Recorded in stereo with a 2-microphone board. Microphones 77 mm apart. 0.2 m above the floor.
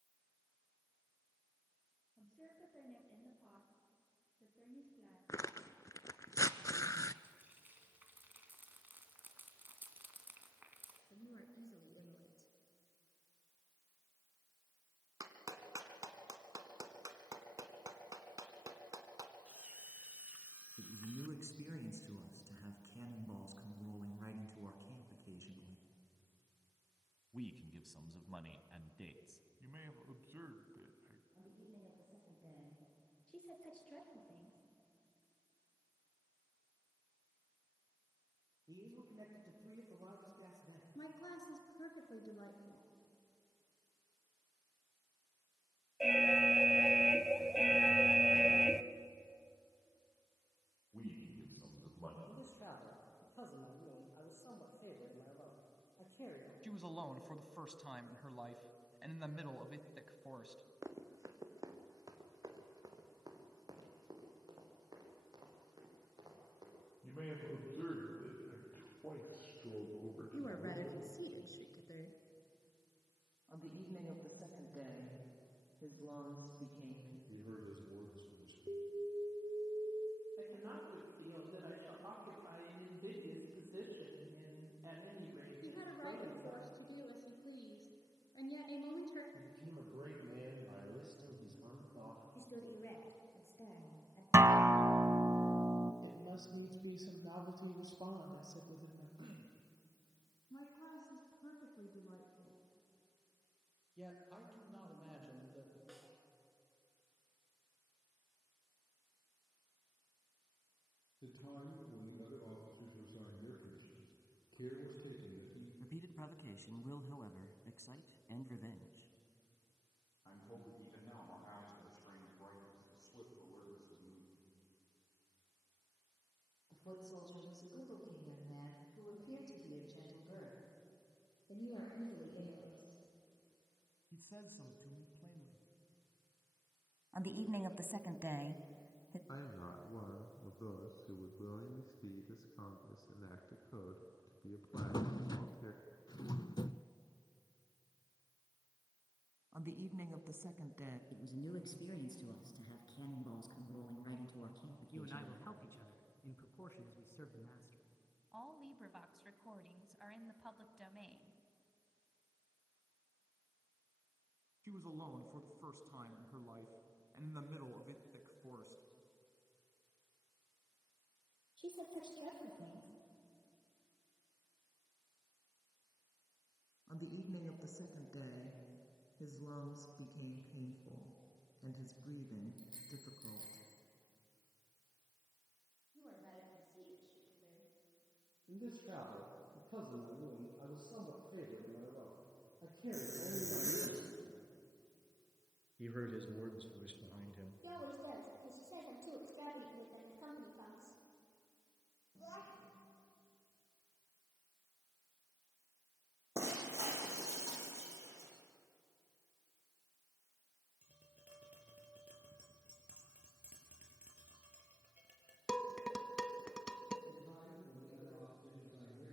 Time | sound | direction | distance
2.2 | a woman speaking | 15° left (ahead or behind) | 4 m
5.3 | tearing paper | 45° left (ahead or behind) | 0.6 m
7.2 | frying | 25° right (ahead or behind) | 2.5 m
11.1 | a woman speaking | 50° left (ahead or behind) | 3 m
15.2 | a clap | 50° right (ahead or behind) | 1.8 m
19.4 | a camera shutter | 20° right (ahead or behind) | 1.0 m
20.8 | a man speaking | 35° right (ahead or behind) | 2.5 m
27.3 | a man speaking | 5° right (ahead or behind) | 1.0 m
29.6 | a man speaking | 30° right (ahead or behind) | 1.4 m
31.3 | a woman speaking | 35° right (ahead or behind) | 5 m
33.3 | a woman speaking | 15° left (ahead or behind) | 4.5 m
38.7 | a man speaking | 55° right (ahead or behind) | 5 m
41.0 | a woman speaking | 65° left (ahead or behind) | 3.5 m
46.0 | an alarm | 5° right (ahead or behind) | 0.7 m
50.9 | a man speaking | 20° left (ahead or behind) | 7 m
52.2 | a man speaking | 35° left (ahead or behind) | 5 m
56.6 | a man speaking | 10° right (ahead or behind) | 1.4 m
60.8 | running footsteps | 40° right (ahead or behind) | 2.0 m
67.0 | a man speaking | 20° left (ahead or behind) | 6 m
70.3 | a woman speaking | 45° left (ahead or behind) | 2 m
73.5 | a woman speaking | 20° right (ahead or behind) | 9 m
77.3 | a man speaking | 70° right (ahead or behind) | 5 m
78.7 | an alarm | 40° right (ahead or behind) | 1.6 m
80.4 | a woman speaking | 30° right (ahead or behind) | 8 m
85.6 | a woman speaking | 60° left (ahead or behind) | 3.5 m
89.3 | a man speaking | 70° right (ahead or behind) | 6 m
92.3 | a woman speaking | 35° left (ahead or behind) | 5 m
94.3 | a guitar | 35° right (ahead or behind) | 0.9 m
96.0 | a woman speaking | 65° right (ahead or behind) | 4 m
99.2 | throat clearing | 65° right (ahead or behind) | 3 m
100.5 | a woman speaking | 55° left (ahead or behind) | 3 m
104.0 | a man speaking | 5° right (ahead or behind) | 6.5 m
105.9 | a snare drum | centre (ahead or behind) | 3 m
111.2 | a man speaking | 70° left (ahead or behind) | 4.5 m
115.8 | a man speaking | 40° left (ahead or behind) | 1.2 m
120.2 | a man speaking | 60° left (ahead or behind) | 9 m
126.7 | a woman speaking | 65° left (ahead or behind) | 10 m
131.5 | a woman speaking | 70° left (ahead or behind) | 5 m
134.1 | a man speaking | 30° left (ahead or behind) | 1.8 m
137.1 | a woman speaking | 30° right (ahead or behind) | 1.3 m
139.3 | a man speaking | 50° left (ahead or behind) | 1.6 m
144.7 | a drawer | 65° left (ahead or behind) | 0.5 m
149.5 | a woman speaking | 30° right (ahead or behind) | 1.4 m
151.1 | a man speaking | 65° left (ahead or behind) | 3 m
154.9 | a man speaking | 35° left (ahead or behind) | 2 m
158.3 | a woman speaking | 5° right (ahead or behind) | 1.3 m
164.6 | a man speaking | 40° right (ahead or behind) | 1.5 m
171.6 | a woman speaking | 75° right (ahead or behind) | 6 m
176.9 | a woman speaking | 50° left (ahead or behind) | 2.5 m
182.6 | a bicycle bell | 70° right (ahead or behind) | 5 m
185.9 | a woman speaking | 10° right (ahead or behind) | 9.5 m
188.5 | a man speaking | 65° right (ahead or behind) | 4 m
192.9 | a zipper | 40° right (ahead or behind) | 3.5 m
195.8 | a man speaking | 15° right (ahead or behind) | 3 m
197.6 | a woman speaking | 45° right (ahead or behind) | 6.5 m
202.2 | a child speaking | 45° left (ahead or behind) | 6 m
206.3 | breaking glass | 35° right (ahead or behind) | 6 m
210.8 | tapping | 20° right (ahead or behind) | 4 m
215.5 | dishes clattering | 10° left (ahead or behind) | 1.1 m
217.1 | a man speaking | 40° left (ahead or behind) | 8.5 m